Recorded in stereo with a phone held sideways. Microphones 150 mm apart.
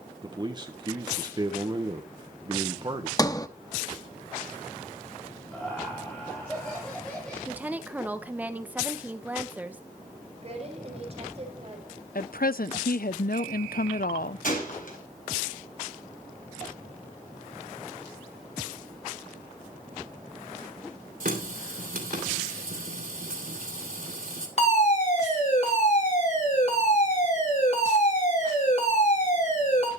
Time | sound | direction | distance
0.2 | a man speaking | 30° right (ahead or behind) | 1.2 m
3.2 | a sliding door | 25° left (ahead or behind) | 0.8 m
5.5 | laughter | 5° left (ahead or behind) | 3.5 m
7.5 | a woman speaking | 10° right (ahead or behind) | 1.2 m
10.4 | a woman speaking | 40° right (ahead or behind) | 6 m
12.2 | a woman speaking | 75° left (ahead or behind) | 0.5 m
14.4 | a gunshot | 65° left (ahead or behind) | 4.5 m
21.2 | a running tap | 75° right (ahead or behind) | 3 m
24.6 | a fire alarm | 50° left (ahead or behind) | 3.5 m